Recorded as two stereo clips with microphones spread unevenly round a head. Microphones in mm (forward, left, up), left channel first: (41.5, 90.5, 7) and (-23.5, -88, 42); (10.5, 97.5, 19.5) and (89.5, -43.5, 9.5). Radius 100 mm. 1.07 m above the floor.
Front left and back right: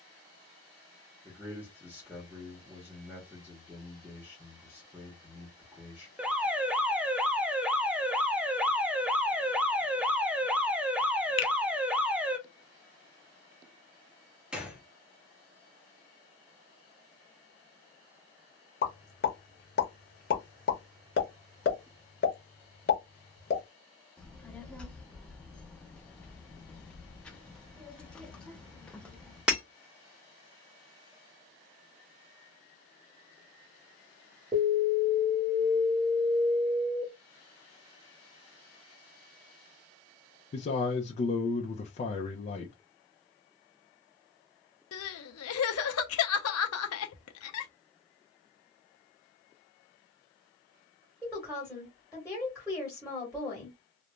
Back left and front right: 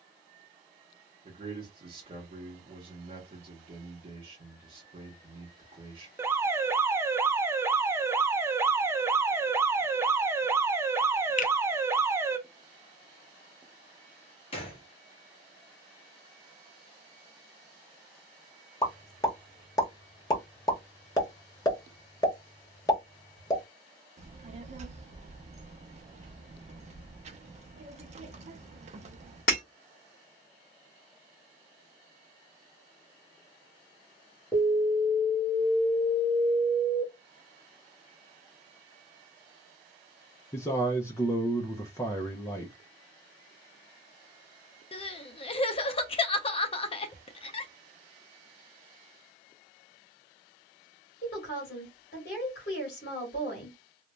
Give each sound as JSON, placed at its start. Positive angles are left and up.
{"t": 1.2, "sound": "a man speaking", "azimuth_deg": -25, "distance_m": 0.9}
{"t": 6.2, "sound": "an alarm", "azimuth_deg": -15, "distance_m": 0.6}
{"t": 11.4, "sound": "a finger snap", "azimuth_deg": 85, "distance_m": 0.7}
{"t": 14.5, "sound": "a gunshot", "azimuth_deg": 155, "distance_m": 0.8}
{"t": 18.8, "sound": "a pop", "azimuth_deg": 55, "distance_m": 1.0}
{"t": 24.2, "sound": "a child speaking", "azimuth_deg": -20, "distance_m": 0.7}
{"t": 29.5, "sound": "breaking glass", "azimuth_deg": 165, "distance_m": 1.3}
{"t": 34.5, "sound": "an alarm", "azimuth_deg": -170, "distance_m": 1.1}
{"t": 40.5, "sound": "a man speaking", "azimuth_deg": 50, "distance_m": 0.5}
{"t": 44.9, "sound": "crying", "azimuth_deg": 75, "distance_m": 0.6}
{"t": 51.2, "sound": "a woman speaking", "azimuth_deg": 165, "distance_m": 1.6}